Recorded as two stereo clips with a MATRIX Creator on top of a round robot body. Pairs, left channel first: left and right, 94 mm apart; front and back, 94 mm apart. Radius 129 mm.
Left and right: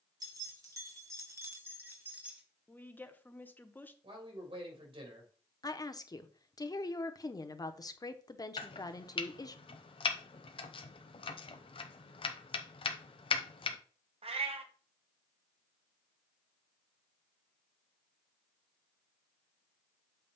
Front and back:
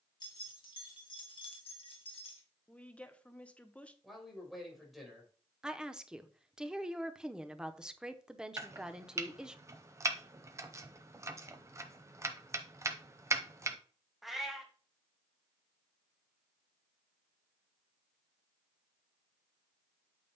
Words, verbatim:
we get from Mister Bush? While we were waiting for dinner, I ask you to hear your opinion about the scrape the bench you've got into is...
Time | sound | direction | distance
0.2 | keys jangling | 45° right | 2.5 m
2.7 | a woman speaking | 55° left | 1.0 m
4.0 | a man speaking | 90° right | 3.5 m
5.6 | a woman speaking | 100° left | 0.9 m
8.6 | chopping | 120° left | 0.8 m
14.2 | a cat meowing | 90° right | 1.1 m